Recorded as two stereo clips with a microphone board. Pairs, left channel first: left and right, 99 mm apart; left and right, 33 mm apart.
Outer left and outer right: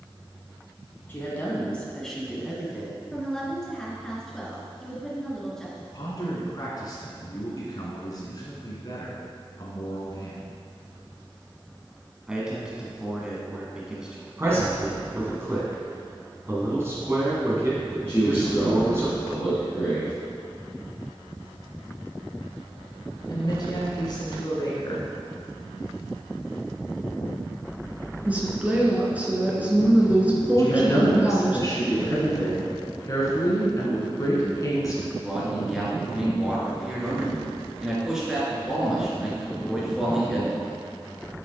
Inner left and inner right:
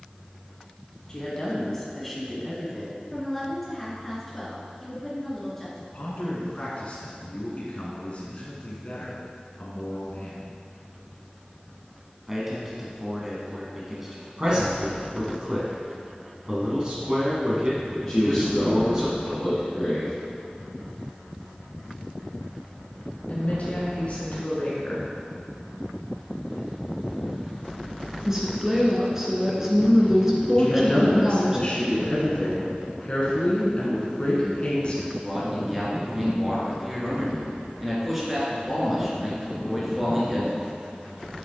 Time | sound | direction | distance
1.1 | a woman speaking | 20° left (ahead or behind) | 1.5 m
3.1 | a woman speaking | 5° left (ahead or behind) | 2.5 m
5.9 | a man speaking | 40° left (ahead or behind) | 1.5 m
12.3 | a man speaking | 10° right (ahead or behind) | 1.1 m
14.4 | a man speaking | 25° right (ahead or behind) | 1.8 m
18.1 | a man speaking | 15° left (ahead or behind) | 2.5 m
23.3 | a woman speaking | 45° left (ahead or behind) | 2.0 m
28.2 | a woman speaking | 15° right (ahead or behind) | 2.0 m
30.6 | a woman speaking | 35° left (ahead or behind) | 2 m
35.1 | a man speaking | 5° right (ahead or behind) | 2.5 m